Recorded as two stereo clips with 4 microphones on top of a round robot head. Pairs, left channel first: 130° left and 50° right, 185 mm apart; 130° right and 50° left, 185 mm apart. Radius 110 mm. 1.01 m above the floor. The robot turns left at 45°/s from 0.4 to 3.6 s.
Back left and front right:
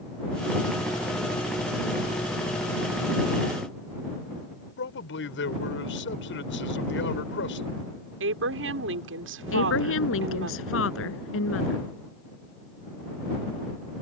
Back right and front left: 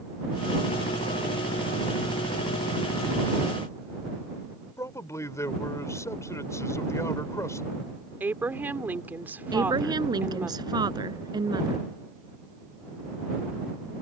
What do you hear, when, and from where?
4.8 s a man speaking: 155° left
8.2 s a woman speaking: 30° right
9.5 s a woman speaking: 120° left